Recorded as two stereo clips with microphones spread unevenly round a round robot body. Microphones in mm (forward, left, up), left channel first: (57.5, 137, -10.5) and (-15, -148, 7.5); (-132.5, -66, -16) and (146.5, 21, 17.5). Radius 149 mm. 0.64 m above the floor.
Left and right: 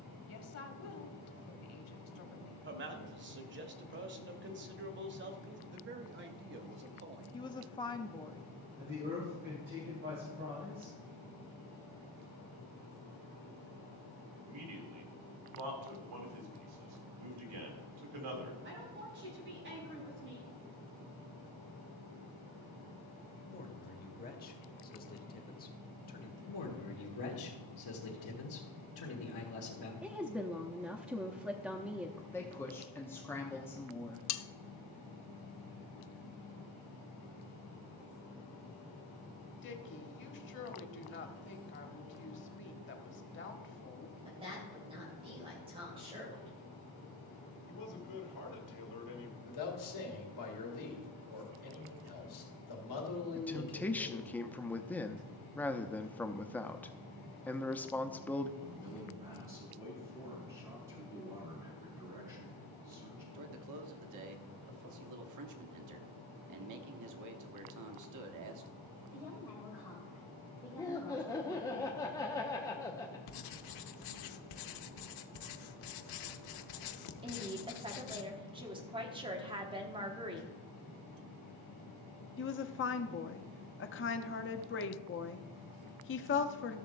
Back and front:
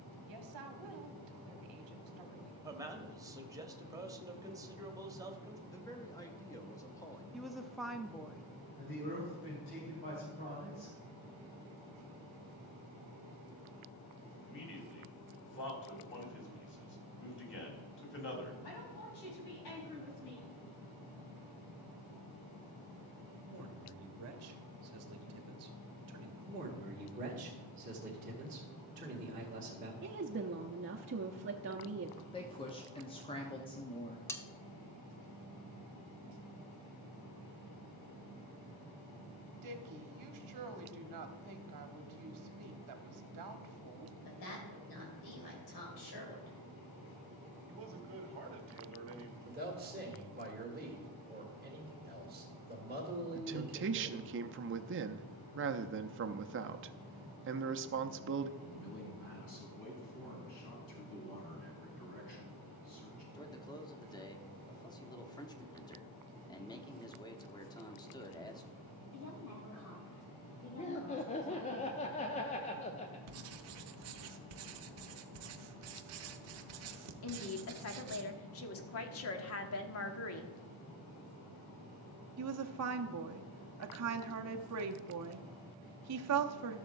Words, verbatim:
Yes, I will, the agent stubbornly. Her manners suggest a person of considerable self-control. The very idea was appalling. He was a fine boy. Had the earth been taken by surprise? Immediately, Flop took one of his pieces, moved again, took another. I don't want you to be angry with me. Forward, you wretch, says Lady Tippins. Turning forward, you wretch, says Lady Tippins, turning the eyeglass about. It has been long enough to inflict on me. They pushed and scrambled some more. Dickie, you surely do not think I would use speech that was doubtful. And that would not be like Tom Sherwood. He was a good-hearted tailor, and without saying by your leave or anything else, the motherly. The temptation came from within rather than from without, and the responsibility. Mass of white form shot through the water in every direction. Searched. Toward the close of the day, a fussy little Frenchman entered, and making his way to where Tom stood, asked, "The young man will come. The young man Indeed, a second later, she was quite sure it had been Marguerite. He was a fine boy, a kind-hearted, brave boy. He felt for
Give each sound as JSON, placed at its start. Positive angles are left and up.
{"t": 0.3, "sound": "a woman speaking", "azimuth_deg": 40, "distance_m": 1.6}
{"t": 2.6, "sound": "a man speaking", "azimuth_deg": -65, "distance_m": 1.2}
{"t": 5.7, "sound": "a man speaking", "azimuth_deg": -105, "distance_m": 0.9}
{"t": 7.3, "sound": "a woman speaking", "azimuth_deg": 120, "distance_m": 0.6}
{"t": 8.8, "sound": "a man speaking", "azimuth_deg": -165, "distance_m": 3.5}
{"t": 14.5, "sound": "a man speaking", "azimuth_deg": -115, "distance_m": 3.0}
{"t": 18.6, "sound": "a woman speaking", "azimuth_deg": -160, "distance_m": 4.5}
{"t": 23.4, "sound": "a man speaking", "azimuth_deg": 35, "distance_m": 1.4}
{"t": 26.4, "sound": "a man speaking", "azimuth_deg": 85, "distance_m": 1.8}
{"t": 30.0, "sound": "a woman speaking", "azimuth_deg": -15, "distance_m": 0.6}
{"t": 32.3, "sound": "a woman speaking", "azimuth_deg": 150, "distance_m": 0.8}
{"t": 34.3, "sound": "cutlery clinking", "azimuth_deg": 115, "distance_m": 0.5}
{"t": 39.6, "sound": "a woman speaking", "azimuth_deg": 35, "distance_m": 1.4}
{"t": 44.2, "sound": "a woman speaking", "azimuth_deg": 180, "distance_m": 2.5}
{"t": 47.7, "sound": "a man speaking", "azimuth_deg": 65, "distance_m": 2.5}
{"t": 49.5, "sound": "a man speaking", "azimuth_deg": 80, "distance_m": 2.5}
{"t": 53.3, "sound": "a man speaking", "azimuth_deg": 0, "distance_m": 0.6}
{"t": 58.6, "sound": "a man speaking", "azimuth_deg": 175, "distance_m": 4.5}
{"t": 63.3, "sound": "a man speaking", "azimuth_deg": -90, "distance_m": 1.1}
{"t": 69.1, "sound": "a woman speaking", "azimuth_deg": 150, "distance_m": 2.5}
{"t": 70.8, "sound": "laughter", "azimuth_deg": 145, "distance_m": 0.7}
{"t": 73.3, "sound": "writing", "azimuth_deg": 60, "distance_m": 0.7}
{"t": 77.2, "sound": "a woman speaking", "azimuth_deg": 180, "distance_m": 1.2}
{"t": 82.4, "sound": "a woman speaking", "azimuth_deg": 45, "distance_m": 0.8}